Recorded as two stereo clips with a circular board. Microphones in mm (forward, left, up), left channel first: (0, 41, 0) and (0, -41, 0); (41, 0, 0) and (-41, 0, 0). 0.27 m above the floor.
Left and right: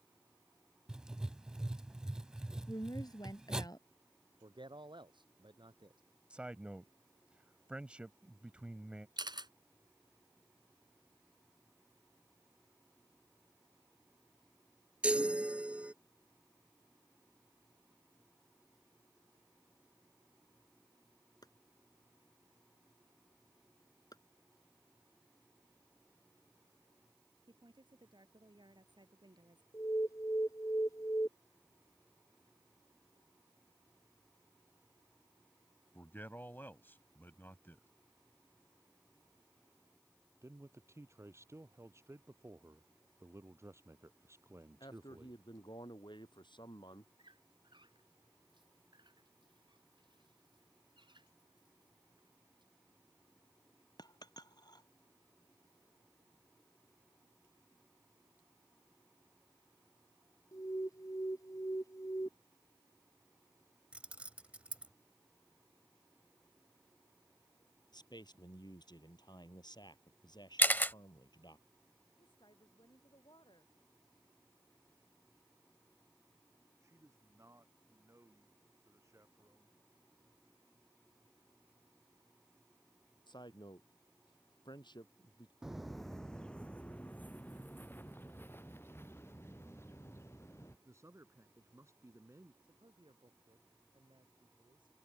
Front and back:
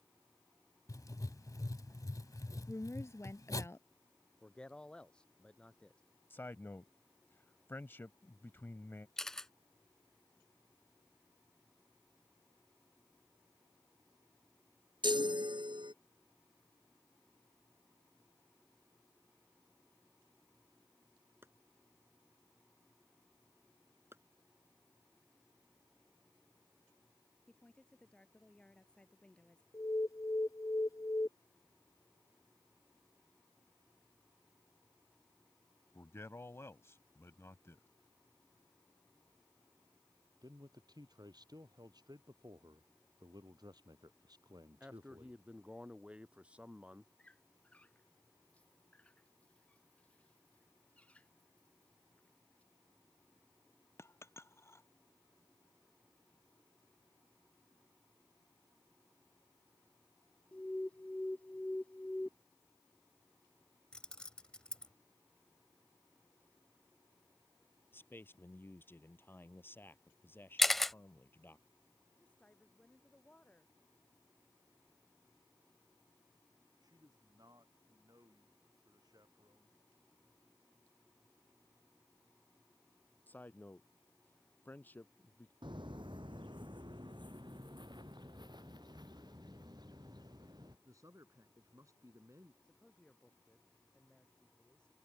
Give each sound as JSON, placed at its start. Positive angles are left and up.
{"t": 0.9, "sound": "writing", "azimuth_deg": -10}
{"t": 2.7, "sound": "a woman speaking", "azimuth_deg": 55}
{"t": 4.4, "sound": "a man speaking", "azimuth_deg": -80}
{"t": 6.3, "sound": "a man speaking", "azimuth_deg": -30}
{"t": 9.2, "sound": "a camera shutter", "azimuth_deg": -85}
{"t": 15.0, "sound": "a chime", "azimuth_deg": -165}
{"t": 21.4, "sound": "chopping", "azimuth_deg": 120}
{"t": 27.5, "sound": "a woman speaking", "azimuth_deg": -80}
{"t": 29.7, "sound": "an alarm", "azimuth_deg": 45}
{"t": 36.0, "sound": "a man speaking", "azimuth_deg": 40}
{"t": 40.4, "sound": "a man speaking", "azimuth_deg": -145}
{"t": 44.8, "sound": "a man speaking", "azimuth_deg": 105}
{"t": 47.2, "sound": "a squeak", "azimuth_deg": -75}
{"t": 54.0, "sound": "a dropped coin", "azimuth_deg": 55}
{"t": 60.5, "sound": "an alarm", "azimuth_deg": 70}
{"t": 63.9, "sound": "keys jangling", "azimuth_deg": -55}
{"t": 67.9, "sound": "a man speaking", "azimuth_deg": 65}
{"t": 70.6, "sound": "a camera shutter", "azimuth_deg": 85}
{"t": 72.2, "sound": "a woman speaking", "azimuth_deg": 75}
{"t": 76.8, "sound": "a man speaking", "azimuth_deg": -145}
{"t": 83.3, "sound": "a man speaking", "azimuth_deg": 70}
{"t": 85.6, "sound": "footsteps", "azimuth_deg": -175}
{"t": 90.8, "sound": "a man speaking", "azimuth_deg": -140}
{"t": 92.6, "sound": "a man speaking", "azimuth_deg": -80}